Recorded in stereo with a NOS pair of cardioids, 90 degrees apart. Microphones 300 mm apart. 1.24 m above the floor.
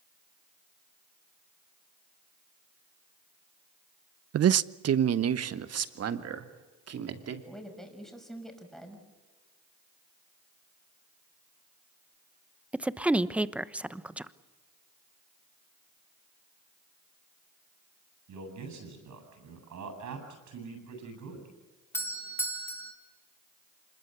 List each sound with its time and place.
4.3 s a man speaking: 50° right, 0.7 m
7.5 s a woman speaking: straight ahead, 5.5 m
12.7 s a woman speaking: 5° right, 0.9 m
18.3 s a man speaking: 65° right, 8.5 m
21.9 s a doorbell: 10° left, 2.5 m